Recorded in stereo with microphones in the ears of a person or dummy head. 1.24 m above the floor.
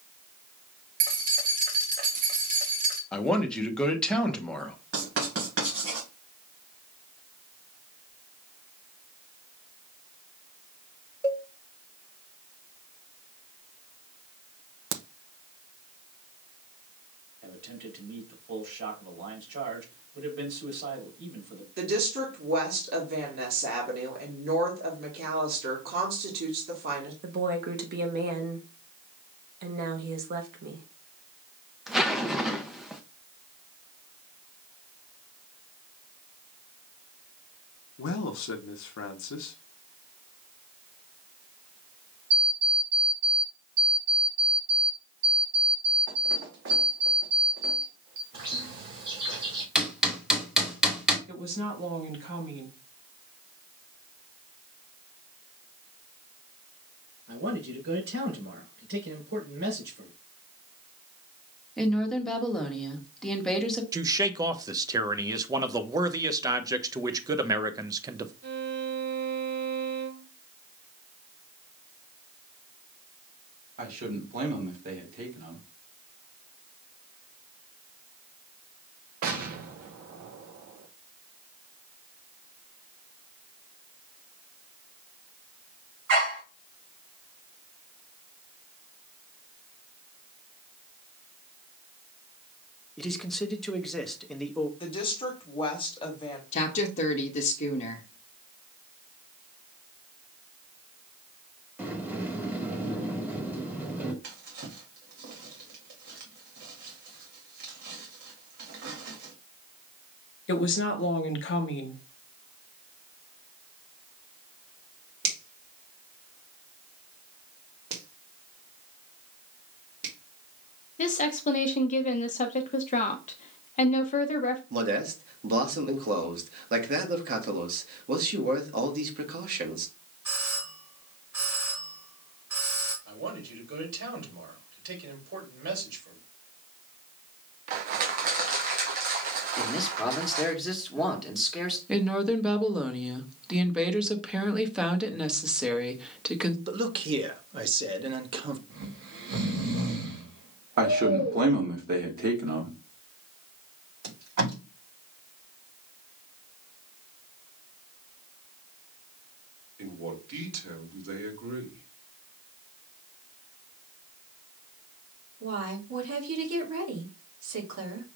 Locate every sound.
1.0 s keys jangling: 45° right (ahead or behind), 0.6 m
3.1 s a man speaking: 5° left (ahead or behind), 0.8 m
4.9 s writing: 60° right (ahead or behind), 3 m
11.2 s a cowbell: 10° left (ahead or behind), 1.7 m
14.9 s a crack: 75° right (ahead or behind), 0.6 m
17.4 s a man speaking: 65° right (ahead or behind), 2.5 m
21.8 s a woman speaking: 55° right (ahead or behind), 1.8 m
27.2 s a woman speaking: 50° right (ahead or behind), 1.0 m
31.9 s a zipper: centre (ahead or behind), 0.5 m
38.0 s a man speaking: 75° left (ahead or behind), 0.7 m
42.3 s an alarm clock: 60° right (ahead or behind), 1.5 m
48.3 s a bird: 60° right (ahead or behind), 2 m
49.8 s hammering: 5° right (ahead or behind), 1.6 m
51.3 s a woman speaking: 70° right (ahead or behind), 3 m
57.3 s a man speaking: 65° right (ahead or behind), 4 m
61.8 s a woman speaking: 5° left (ahead or behind), 1.2 m
63.9 s a man speaking: 20° right (ahead or behind), 0.6 m
68.4 s a violin: 75° right (ahead or behind), 3.5 m
73.8 s a man speaking: 45° right (ahead or behind), 2 m
79.2 s an explosion: 50° right (ahead or behind), 0.9 m
86.1 s a dog barking: 60° right (ahead or behind), 2.5 m
93.0 s a man speaking: centre (ahead or behind), 0.5 m
94.8 s a woman speaking: 25° left (ahead or behind), 1.2 m
96.5 s a woman speaking: 40° left (ahead or behind), 0.8 m
101.8 s a sliding door: 10° right (ahead or behind), 1.6 m
104.2 s a drawer: 55° right (ahead or behind), 1.7 m
110.5 s a woman speaking: 60° left (ahead or behind), 1.0 m
115.2 s a finger snap: 70° right (ahead or behind), 2.0 m
121.0 s a woman speaking: 40° left (ahead or behind), 0.6 m
124.7 s a man speaking: 50° right (ahead or behind), 1.4 m
130.2 s a doorbell: 10° right (ahead or behind), 1.0 m
133.1 s a man speaking: 75° right (ahead or behind), 3 m
137.7 s crushing: 45° right (ahead or behind), 0.7 m
139.6 s a man speaking: centre (ahead or behind), 1.5 m
141.9 s a woman speaking: 5° right (ahead or behind), 0.7 m
146.7 s a man speaking: 25° right (ahead or behind), 0.7 m
148.7 s snoring: 65° right (ahead or behind), 1.8 m
150.8 s a man speaking: 50° right (ahead or behind), 1.3 m
154.0 s tape being pulled: 85° right, 4 m
159.8 s a man speaking: 70° right (ahead or behind), 2.5 m
165.4 s a woman speaking: 85° right, 2 m